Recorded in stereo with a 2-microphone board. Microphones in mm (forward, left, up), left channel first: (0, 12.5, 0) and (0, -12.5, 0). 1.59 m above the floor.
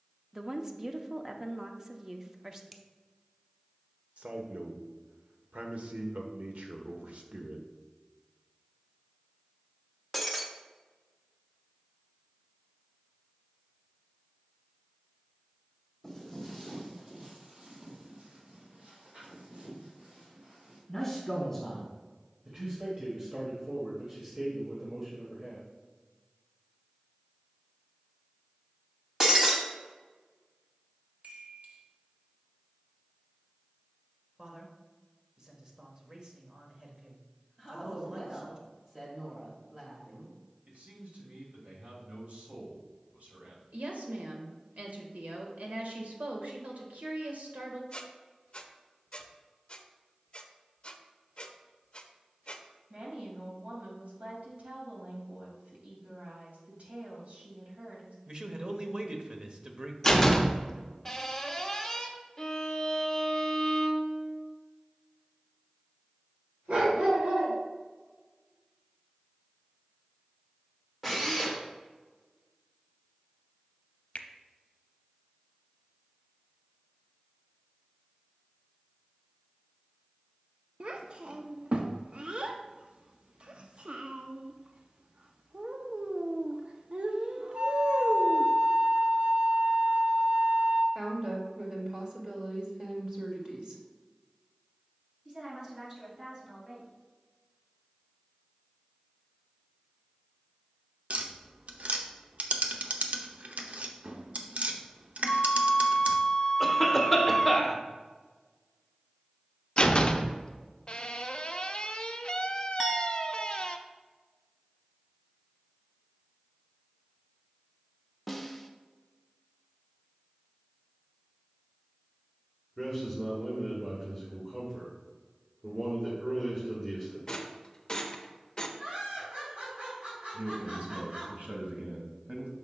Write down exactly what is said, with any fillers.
The once beautiful ebon locks of youth are st- Yes, ma'am, answered Theo, and as she spoke, she felt a curious, startled. Many an old woman was led to tell the lame boy with the eager eyes the tales she had heard as Mishu had only waited for this to break. bound up with impossibilities and absurdities. You said I must have asked you a thousand already. Dress is not limited by physical comfort. For one of the earliest of the est- Do it, Missus March. We'll shut it again. And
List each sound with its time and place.
0.3 s a woman speaking: 25° right (ahead or behind), 0.8 m
2.7 s a finger snap: centre (ahead or behind), 0.8 m
4.2 s a man speaking: 65° right (ahead or behind), 1.1 m
10.1 s breaking glass: centre (ahead or behind), 0.8 m
16.0 s footsteps: centre (ahead or behind), 3 m; by 20.8 s 60° right (ahead or behind), 5.5 m
20.9 s a man speaking: 5° left (ahead or behind), 2.5 m
22.4 s a man speaking: 30° right (ahead or behind), 1.3 m
29.2 s breaking glass: 20° right (ahead or behind), 1.5 m
31.2 s a chime: 90° right, 1.3 m
34.4 s a man speaking: 30° right (ahead or behind), 1.3 m
37.6 s a woman speaking: 25° right (ahead or behind), 2.5 m
40.7 s a man speaking: 85° right, 2.5 m
43.7 s a woman speaking: 85° right, 1.6 m
47.9 s a squeak: 40° left (ahead or behind), 0.7 m
52.9 s a woman speaking: 80° right, 2.5 m
58.3 s a man speaking: 35° right (ahead or behind), 1.0 m
60.0 s a door slam: 15° left (ahead or behind), 0.8 m
62.4 s a violin: 20° left (ahead or behind), 0.8 m
66.7 s a dog barking: 60° right (ahead or behind), 2.5 m
71.0 s a drill: 10° right (ahead or behind), 3 m
74.2 s a finger snap: 65° left (ahead or behind), 0.7 m
80.8 s a child speaking: 50° right (ahead or behind), 0.6 m
87.5 s a flute: 75° right (ahead or behind), 1.4 m
91.0 s a woman speaking: 35° right (ahead or behind), 2 m
95.2 s a woman speaking: 25° right (ahead or behind), 3 m
101.1 s tapping: 60° right (ahead or behind), 0.7 m
105.3 s a flute: 40° left (ahead or behind), 0.7 m
106.6 s a cough: centre (ahead or behind), 1.3 m
109.8 s a door slam: 35° left (ahead or behind), 0.5 m
112.8 s a clink: 40° right (ahead or behind), 0.7 m
118.3 s a snare drum: centre (ahead or behind), 0.7 m
122.8 s a man speaking: 10° right (ahead or behind), 1.6 m
127.3 s a rattle: 25° left (ahead or behind), 0.8 m
128.8 s laughter: 55° right (ahead or behind), 3.5 m
130.3 s a man speaking: 60° right (ahead or behind), 1.5 m